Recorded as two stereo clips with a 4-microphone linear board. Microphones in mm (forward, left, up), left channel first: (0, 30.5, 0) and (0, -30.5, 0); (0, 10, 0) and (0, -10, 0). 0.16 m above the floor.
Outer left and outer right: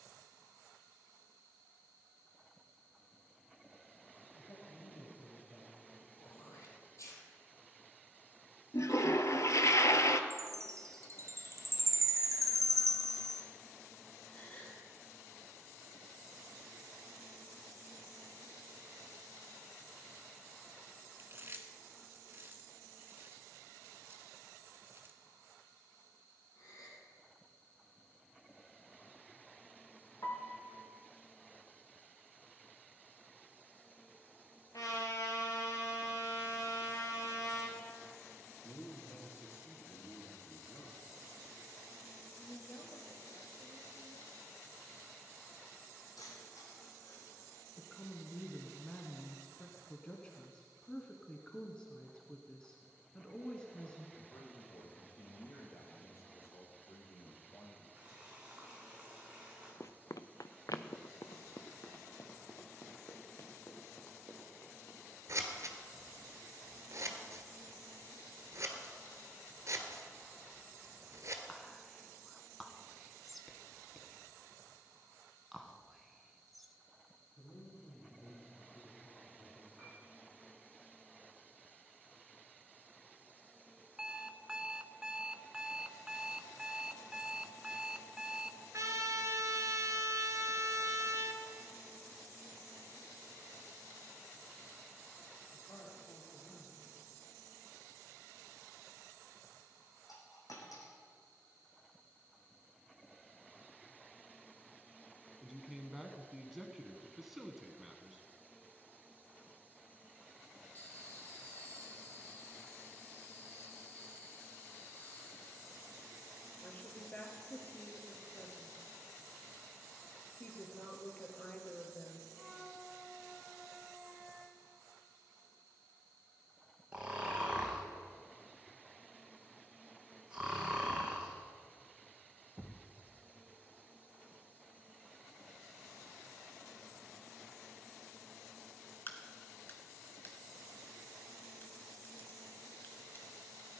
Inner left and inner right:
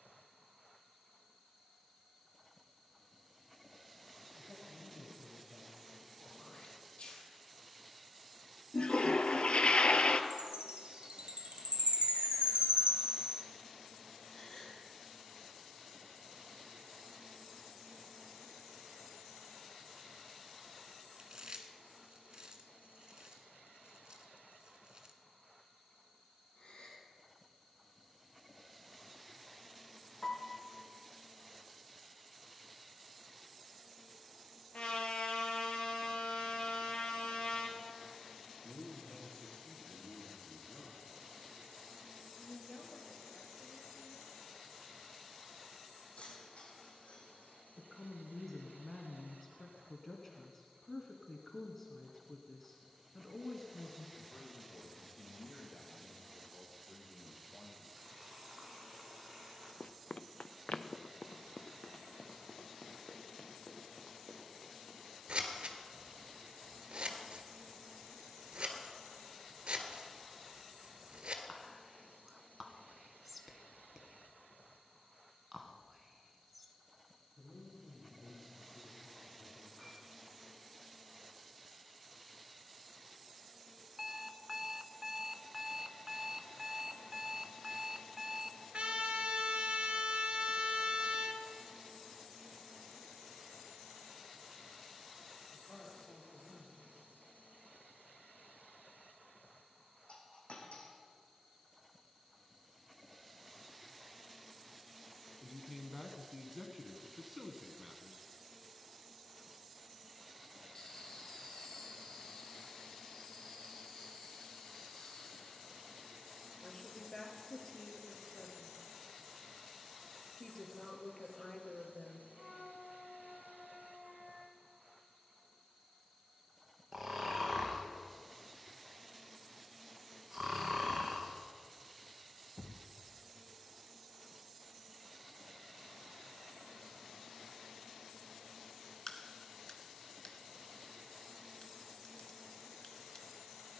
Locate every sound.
4.3 s a man speaking: 70° left (ahead or behind), 5 m
6.2 s throat clearing: 60° left (ahead or behind), 2 m
8.7 s a toilet flushing: 60° left (ahead or behind), 0.8 m
10.3 s a chime: 60° right (ahead or behind), 1.0 m
14.3 s a gasp: 30° left (ahead or behind), 3.5 m
21.2 s chewing: 40° right (ahead or behind), 1.3 m
26.6 s a gasp: 75° left (ahead or behind), 4.5 m
30.2 s a piano: 70° left (ahead or behind), 4 m
34.7 s a trumpet: 70° left (ahead or behind), 2.5 m
38.6 s a man speaking: 45° left (ahead or behind), 3 m
42.4 s a woman speaking: 60° left (ahead or behind), 2.5 m
46.2 s keys jangling: 80° left, 4 m
47.8 s a woman speaking: 15° left (ahead or behind), 1.4 m
54.2 s a man speaking: 65° left (ahead or behind), 4.5 m
58.0 s boiling: 20° right (ahead or behind), 5 m
59.8 s running footsteps: 55° left (ahead or behind), 0.7 m; by 65.0 s 45° left (ahead or behind), 3.5 m
65.3 s scissors: 55° right (ahead or behind), 1.7 m
71.5 s whispering: centre (ahead or behind), 1.6 m
77.4 s a man speaking: 75° left (ahead or behind), 6.5 m
79.8 s a piano: centre (ahead or behind), 6.5 m
84.0 s an alarm clock: 15° right (ahead or behind), 0.7 m
88.7 s a trumpet: 60° right (ahead or behind), 1.6 m
95.5 s a man speaking: 55° left (ahead or behind), 4 m
100.1 s a dropped coin: 75° left (ahead or behind), 3.5 m
105.4 s a man speaking: 5° right (ahead or behind), 1.1 m
110.7 s laughter: 30° left (ahead or behind), 6 m
116.6 s a woman speaking: 30° left (ahead or behind), 3 m
122.3 s a flute: 5° right (ahead or behind), 1.6 m
126.9 s snoring: 15° right (ahead or behind), 2.5 m
132.6 s a thud: 20° right (ahead or behind), 1.7 m
139.1 s a crack: 35° left (ahead or behind), 1.7 m